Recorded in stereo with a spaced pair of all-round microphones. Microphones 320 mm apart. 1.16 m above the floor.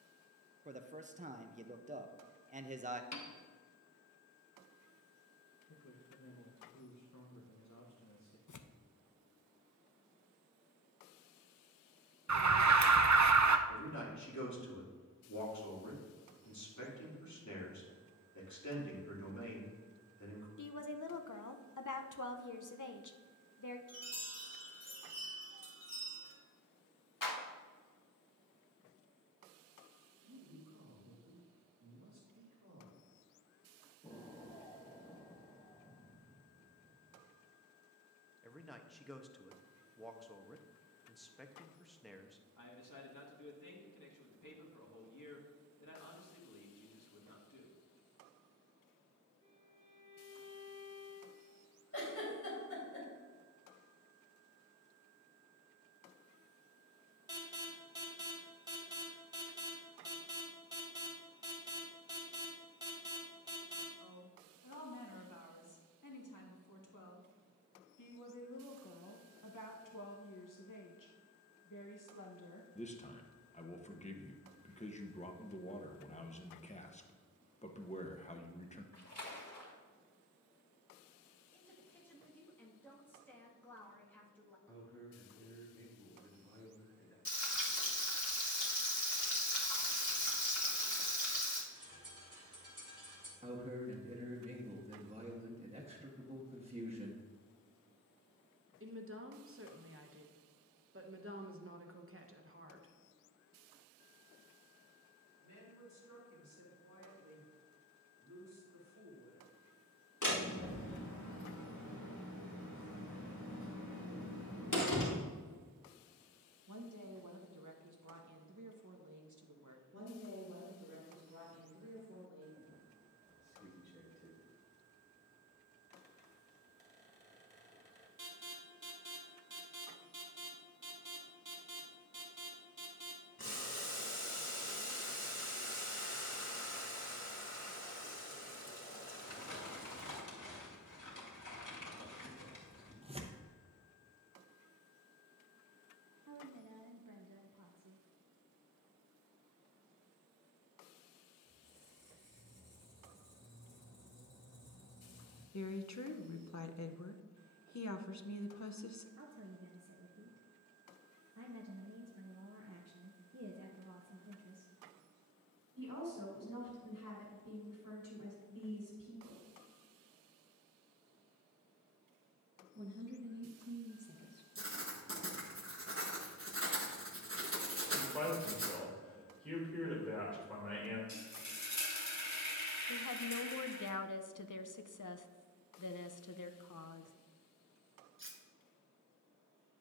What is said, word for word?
For the first time, he looked up, and his eye... Every night she goes to it, walks over it, inspecting her snares, extending her domain. Then she was a little girl, about twelve years of age. There. Every night she goes to it, walks over it, inspecting her snares. I have decided not to do a thing in connection with the paper for a whole year that I honestly believe Jesus would not do. Oh, all manner of hours, any time before twelve. He was a little girl, about twelve years of age, very slender. This time I will forgive you, because you brought me the water when I was in the cask. But beware how you return. Into the kitchen with you, and don't stand glowering after lunch. Outer and inner table and milder and outer and inner mingled in violent, inextricable confusion. In Madame, certainly I did. But Madame is not a coquette at heart. Manfred struck him, said quietly, "Loose the fool." One day, one of the directors brought in three or four ladies to the work. One day, one of the directors brought in three or four ladies. Sweet check, too. Very true, replied Edward. He offers me the post of... I'll tell you that, said Lafitte. I imagine the means for all our actions. He is, after all, some interest. He also was not in the habit of being referred to as these people. one hundred eighteen seconds. In spite of himself, he appeared abashed by my aunt. He had no more doubt as to their success than as to their cause.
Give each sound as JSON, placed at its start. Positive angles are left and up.
{"t": 0.7, "sound": "a man speaking", "side_deg": -25, "distance_m": 0.5}
{"t": 3.1, "sound": "a piano", "side_deg": 55, "distance_m": 0.9}
{"t": 5.7, "sound": "a man speaking", "side_deg": 60, "distance_m": 0.9}
{"t": 8.5, "sound": "tearing paper", "side_deg": 70, "distance_m": 0.5}
{"t": 12.3, "sound": "an alarm", "side_deg": -60, "distance_m": 0.5}
{"t": 13.7, "sound": "a man speaking", "side_deg": 60, "distance_m": 2.5}
{"t": 20.6, "sound": "a woman speaking", "side_deg": 70, "distance_m": 0.7}
{"t": 23.9, "sound": "a chime", "side_deg": -50, "distance_m": 3.0}
{"t": 27.2, "sound": "a clap", "side_deg": 90, "distance_m": 1.7}
{"t": 30.2, "sound": "a man speaking", "side_deg": -65, "distance_m": 2.0}
{"t": 34.0, "sound": "an explosion", "side_deg": 15, "distance_m": 1.3}
{"t": 38.4, "sound": "a man speaking", "side_deg": 0, "distance_m": 0.7}
{"t": 42.6, "sound": "a man speaking", "side_deg": 75, "distance_m": 1.7}
{"t": 49.4, "sound": "a violin", "side_deg": 15, "distance_m": 2.5}
{"t": 51.9, "sound": "a giggle", "side_deg": 45, "distance_m": 3.5}
{"t": 57.3, "sound": "an alarm", "side_deg": -10, "distance_m": 1.7}
{"t": 64.0, "sound": "a woman speaking", "side_deg": 70, "distance_m": 1.6}
{"t": 68.0, "sound": "a woman speaking", "side_deg": 80, "distance_m": 1.1}
{"t": 72.8, "sound": "a man speaking", "side_deg": 20, "distance_m": 0.9}
{"t": 78.9, "sound": "a splash", "side_deg": 50, "distance_m": 2.5}
{"t": 81.5, "sound": "a woman speaking", "side_deg": 5, "distance_m": 1.7}
{"t": 84.7, "sound": "a man speaking", "side_deg": 10, "distance_m": 2.5}
{"t": 87.2, "sound": "frying", "side_deg": 65, "distance_m": 2.0}
{"t": 91.7, "sound": "a bird", "side_deg": -70, "distance_m": 3.5}
{"t": 93.4, "sound": "a man speaking", "side_deg": -20, "distance_m": 1.1}
{"t": 98.8, "sound": "a woman speaking", "side_deg": -40, "distance_m": 1.0}
{"t": 105.4, "sound": "a woman speaking", "side_deg": -60, "distance_m": 3.5}
{"t": 110.2, "sound": "a door slam", "side_deg": 65, "distance_m": 2.5}
{"t": 116.7, "sound": "a woman speaking", "side_deg": -65, "distance_m": 1.1}
{"t": 119.9, "sound": "a woman speaking", "side_deg": -50, "distance_m": 3.5}
{"t": 122.6, "sound": "a squeak", "side_deg": 10, "distance_m": 1.8}
{"t": 128.2, "sound": "an alarm", "side_deg": -70, "distance_m": 1.9}
{"t": 133.4, "sound": "boiling", "side_deg": 25, "distance_m": 2.5}
{"t": 139.2, "sound": "crumpling", "side_deg": 70, "distance_m": 2.5}
{"t": 143.0, "sound": "tearing paper", "side_deg": -20, "distance_m": 0.8}
{"t": 146.3, "sound": "a woman speaking", "side_deg": -85, "distance_m": 0.6}
{"t": 151.4, "sound": "a squeak", "side_deg": 60, "distance_m": 3.5}
{"t": 155.5, "sound": "a woman speaking", "side_deg": 60, "distance_m": 0.6}
{"t": 159.2, "sound": "a woman speaking", "side_deg": -50, "distance_m": 0.8}
{"t": 165.8, "sound": "a woman speaking", "side_deg": -80, "distance_m": 2.5}
{"t": 172.8, "sound": "a woman speaking", "side_deg": -35, "distance_m": 0.9}
{"t": 174.6, "sound": "writing", "side_deg": -45, "distance_m": 1.2}
{"t": 177.9, "sound": "a man speaking", "side_deg": 5, "distance_m": 4.0}
{"t": 181.1, "sound": "frying", "side_deg": 60, "distance_m": 1.5}
{"t": 182.9, "sound": "a woman speaking", "side_deg": 70, "distance_m": 0.6}
{"t": 188.2, "sound": "cutlery clinking", "side_deg": -40, "distance_m": 1.2}